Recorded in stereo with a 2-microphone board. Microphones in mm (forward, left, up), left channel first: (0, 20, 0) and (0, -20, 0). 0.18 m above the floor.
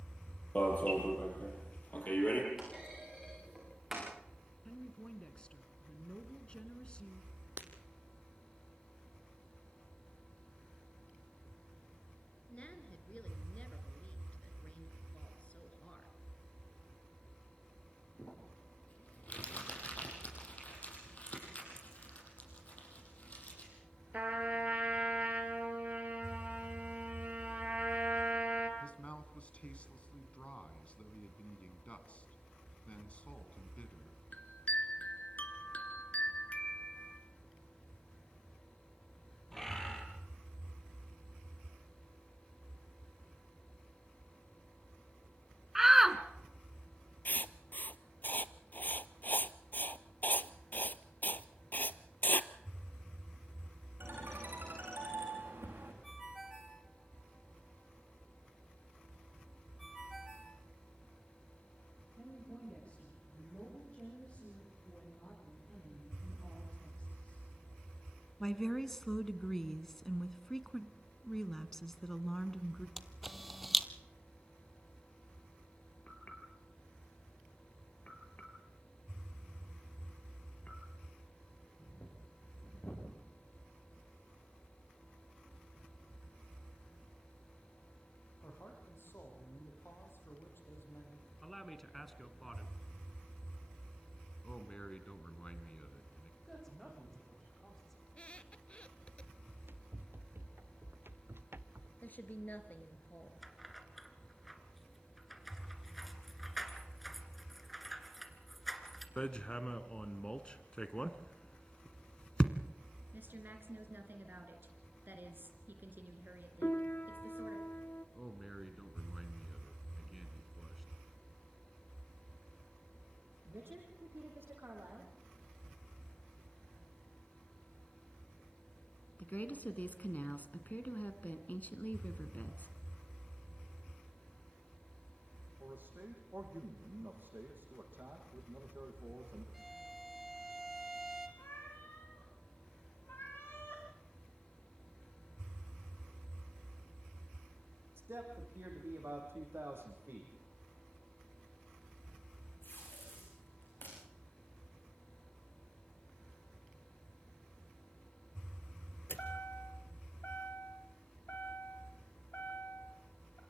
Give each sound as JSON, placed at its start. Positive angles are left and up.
{"t": 0.6, "sound": "an alarm", "side_deg": 40, "distance_m": 6.5}
{"t": 2.6, "sound": "a clunk", "side_deg": -10, "distance_m": 8.5}
{"t": 4.7, "sound": "a woman speaking", "side_deg": 25, "distance_m": 1.9}
{"t": 7.6, "sound": "breaking glass", "side_deg": -60, "distance_m": 1.8}
{"t": 12.5, "sound": "a woman speaking", "side_deg": 30, "distance_m": 2.5}
{"t": 18.2, "sound": "crumpling", "side_deg": 40, "distance_m": 6.5}
{"t": 24.1, "sound": "a trumpet", "side_deg": -35, "distance_m": 3.0}
{"t": 28.8, "sound": "a man speaking", "side_deg": 35, "distance_m": 2.0}
{"t": 34.3, "sound": "a chime", "side_deg": 40, "distance_m": 2.0}
{"t": 39.5, "sound": "a bird", "side_deg": 10, "distance_m": 5.5}
{"t": 45.8, "sound": "a shout", "side_deg": -15, "distance_m": 1.6}
{"t": 47.2, "sound": "writing", "side_deg": 55, "distance_m": 0.6}
{"t": 54.0, "sound": "a ringtone", "side_deg": -85, "distance_m": 7.5}
{"t": 56.0, "sound": "a ringtone", "side_deg": 0, "distance_m": 9.0}
{"t": 62.2, "sound": "a woman speaking", "side_deg": 30, "distance_m": 7.5}
{"t": 68.4, "sound": "a woman speaking", "side_deg": 10, "distance_m": 1.3}
{"t": 73.0, "sound": "a camera shutter", "side_deg": 0, "distance_m": 0.9}
{"t": 76.1, "sound": "knocking", "side_deg": 35, "distance_m": 2.5}
{"t": 81.8, "sound": "breathing", "side_deg": 45, "distance_m": 7.0}
{"t": 88.4, "sound": "a man speaking", "side_deg": 75, "distance_m": 7.0}
{"t": 91.4, "sound": "a man speaking", "side_deg": 5, "distance_m": 2.0}
{"t": 94.4, "sound": "a man speaking", "side_deg": 25, "distance_m": 2.0}
{"t": 96.4, "sound": "a woman speaking", "side_deg": 10, "distance_m": 8.5}
{"t": 98.1, "sound": "a squeak", "side_deg": 30, "distance_m": 0.8}
{"t": 99.5, "sound": "running footsteps", "side_deg": -75, "distance_m": 3.0}
{"t": 102.0, "sound": "a woman speaking", "side_deg": 50, "distance_m": 2.5}
{"t": 103.4, "sound": "keys jangling", "side_deg": 0, "distance_m": 1.9}
{"t": 109.2, "sound": "hammering", "side_deg": 25, "distance_m": 1.3}
{"t": 113.1, "sound": "a woman speaking", "side_deg": -60, "distance_m": 2.5}
{"t": 116.6, "sound": "a piano", "side_deg": 65, "distance_m": 0.8}
{"t": 118.2, "sound": "a man speaking", "side_deg": 0, "distance_m": 1.4}
{"t": 123.5, "sound": "a woman speaking", "side_deg": -70, "distance_m": 8.5}
{"t": 129.2, "sound": "a woman speaking", "side_deg": 50, "distance_m": 1.8}
{"t": 135.6, "sound": "a man speaking", "side_deg": -60, "distance_m": 6.5}
{"t": 139.5, "sound": "a violin", "side_deg": -5, "distance_m": 2.0}
{"t": 141.4, "sound": "a cat meowing", "side_deg": 80, "distance_m": 8.0}
{"t": 148.0, "sound": "a man speaking", "side_deg": -80, "distance_m": 6.5}
{"t": 152.6, "sound": "tape being pulled", "side_deg": 70, "distance_m": 9.5}
{"t": 159.1, "sound": "a chime", "side_deg": 70, "distance_m": 1.6}